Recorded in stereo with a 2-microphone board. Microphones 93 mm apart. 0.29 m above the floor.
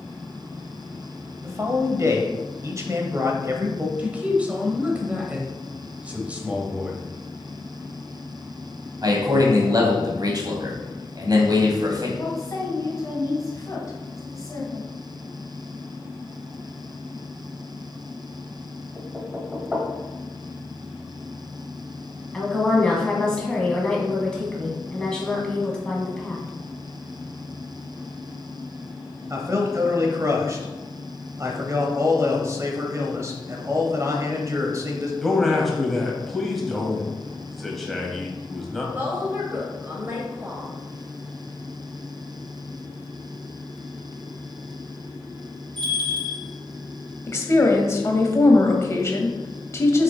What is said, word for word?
The following day, each man brought every book to keep. So I'm looking at it, said the small boy. I accordingly leveled the breech loader, and then waited for a faint. All setting you to a knees foot to the servant. I will go on now, for I must hurry, or night will overtake me, and I shall not be able to find the path. I felt utterly crushed. I forgot all else save her illness, and all that I had endured seemed as... Don't ask her that. Please don't, said Shaggy, who was not... Boulder Brook on Lake Quam. Experience on a former occasion teaches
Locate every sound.
1.4 s a man speaking: 35° right (ahead or behind), 1.0 m
4.0 s a man speaking: 15° right (ahead or behind), 1.2 m
9.0 s a man speaking: 45° right (ahead or behind), 1.6 m
12.2 s a woman speaking: 35° left (ahead or behind), 2.5 m
18.9 s knocking: 15° right (ahead or behind), 1.3 m
22.3 s a woman speaking: 10° left (ahead or behind), 2 m
29.3 s a man speaking: 35° right (ahead or behind), 1.0 m
35.2 s a man speaking: centre (ahead or behind), 1.6 m
39.0 s a woman speaking: 25° right (ahead or behind), 1.5 m
45.8 s a bell: 60° right (ahead or behind), 2.5 m
47.3 s a woman speaking: 30° left (ahead or behind), 1.1 m